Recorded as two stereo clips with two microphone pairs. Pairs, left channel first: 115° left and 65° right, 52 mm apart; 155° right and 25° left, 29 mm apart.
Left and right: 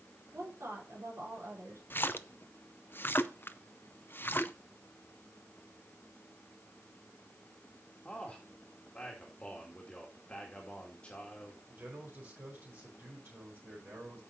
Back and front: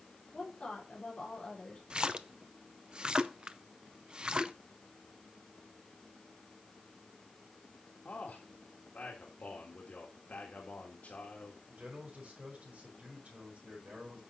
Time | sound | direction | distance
0.3 | a woman speaking | 100° right | 4 m
1.9 | a splash | 70° left | 0.6 m
8.1 | a man speaking | 175° right | 2.0 m
11.7 | a man speaking | 20° right | 5 m